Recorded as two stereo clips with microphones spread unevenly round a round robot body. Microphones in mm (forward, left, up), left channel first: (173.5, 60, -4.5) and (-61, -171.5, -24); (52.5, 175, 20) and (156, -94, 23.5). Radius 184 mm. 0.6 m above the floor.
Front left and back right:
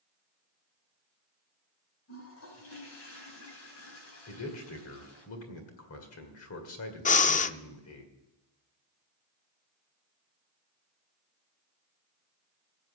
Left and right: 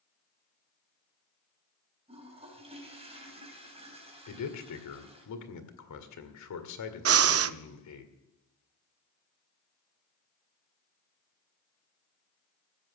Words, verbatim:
A ditch digger, looking at the question short-sightedly, may mean a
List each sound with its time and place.
2.1 s a toilet flushing: straight ahead, 4 m
4.3 s a man speaking: 100° left, 2 m
7.0 s breathing: 25° right, 0.6 m